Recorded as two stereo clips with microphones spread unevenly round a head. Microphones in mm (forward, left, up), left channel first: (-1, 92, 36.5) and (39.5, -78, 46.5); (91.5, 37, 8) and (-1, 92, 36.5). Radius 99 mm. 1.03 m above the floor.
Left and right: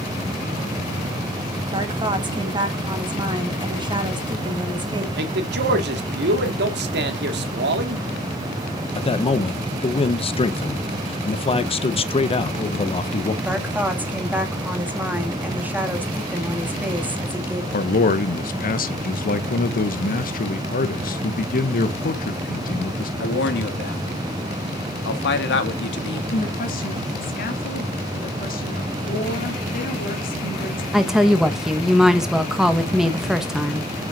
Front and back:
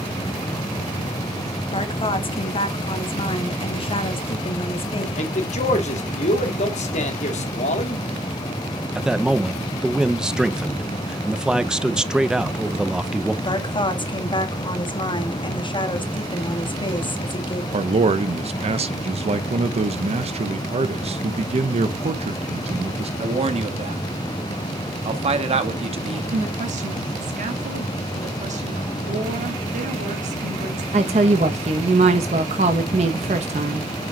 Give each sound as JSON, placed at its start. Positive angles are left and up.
{"t": 1.7, "sound": "a woman speaking", "azimuth_deg": -10, "distance_m": 2.0}
{"t": 5.2, "sound": "a man speaking", "azimuth_deg": -50, "distance_m": 1.9}
{"t": 8.9, "sound": "a man speaking", "azimuth_deg": 55, "distance_m": 1.0}
{"t": 13.4, "sound": "a woman speaking", "azimuth_deg": 5, "distance_m": 2.0}
{"t": 17.7, "sound": "a man speaking", "azimuth_deg": 125, "distance_m": 1.2}
{"t": 23.2, "sound": "a man speaking", "azimuth_deg": 120, "distance_m": 1.9}
{"t": 26.3, "sound": "a woman speaking", "azimuth_deg": 145, "distance_m": 2.5}
{"t": 30.9, "sound": "a woman speaking", "azimuth_deg": -165, "distance_m": 1.2}